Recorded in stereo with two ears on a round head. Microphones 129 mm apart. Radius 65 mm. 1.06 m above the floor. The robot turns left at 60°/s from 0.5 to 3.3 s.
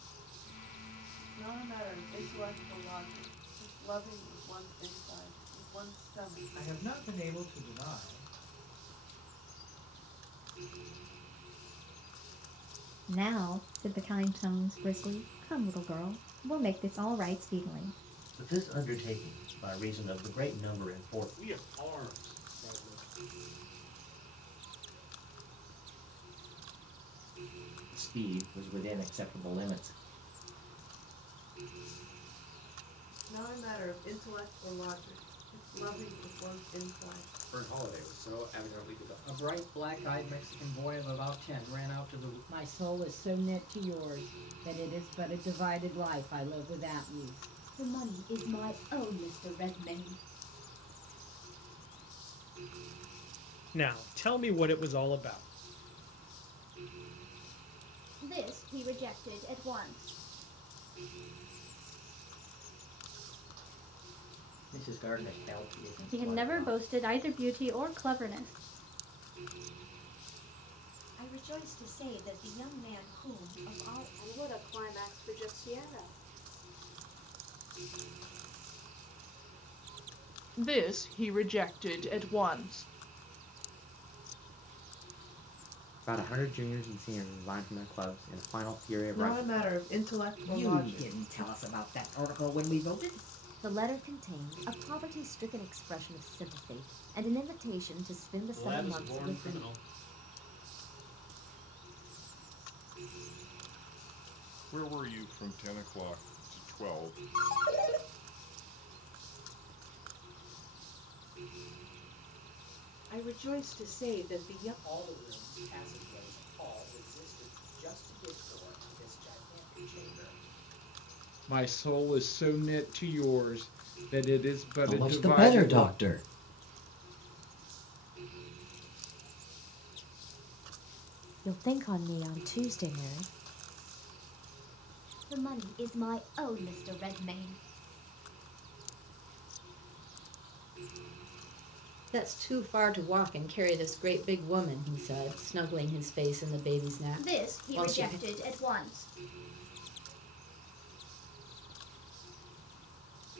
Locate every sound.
1.2 s a woman speaking: 135° right, 2.5 m; by 6.5 s 100° left, 2.5 m
6.5 s a man speaking: 45° left (ahead or behind), 1.6 m
13.1 s a woman speaking: 10° right (ahead or behind), 0.6 m
18.4 s a man speaking: 60° left (ahead or behind), 2.5 m
21.4 s a man speaking: 60° left (ahead or behind), 2.5 m
27.9 s a man speaking: 35° right (ahead or behind), 0.8 m
33.1 s a woman speaking: 80° left, 1.7 m
37.5 s a man speaking: 75° left (ahead or behind), 2.5 m
39.2 s a man speaking: 50° left (ahead or behind), 2.5 m
42.5 s a woman speaking: 50° right (ahead or behind), 0.6 m
47.8 s a woman speaking: 60° left (ahead or behind), 1.3 m
53.7 s a woman speaking: 55° left (ahead or behind), 0.5 m
58.2 s a woman speaking: 25° right (ahead or behind), 0.7 m
64.7 s a man speaking: 60° left (ahead or behind), 1.1 m
66.1 s a woman speaking: 10° right (ahead or behind), 0.8 m
71.2 s a woman speaking: 50° left (ahead or behind), 2.5 m
74.2 s a woman speaking: 60° left (ahead or behind), 3 m
80.6 s a woman speaking: 5° left (ahead or behind), 0.5 m
86.1 s a man speaking: 15° left (ahead or behind), 0.5 m
89.0 s a woman speaking: 50° left (ahead or behind), 1.6 m
90.5 s a man speaking: 55° left (ahead or behind), 0.7 m
93.6 s a woman speaking: 20° right (ahead or behind), 0.5 m
98.5 s a man speaking: 80° left, 2.5 m
104.7 s a man speaking: 45° left (ahead or behind), 0.6 m
107.3 s a ringtone: 65° left (ahead or behind), 0.8 m
113.1 s a woman speaking: 65° left (ahead or behind), 2.5 m
114.8 s a man speaking: 65° left (ahead or behind), 3 m
121.5 s a woman speaking: 70° left (ahead or behind), 0.7 m
124.9 s a man speaking: 65° left (ahead or behind), 1.1 m
131.4 s a woman speaking: 20° left (ahead or behind), 0.5 m
135.3 s a woman speaking: 5° left (ahead or behind), 1.1 m
142.1 s a woman speaking: 50° right (ahead or behind), 0.9 m
147.2 s a woman speaking: 55° left (ahead or behind), 0.8 m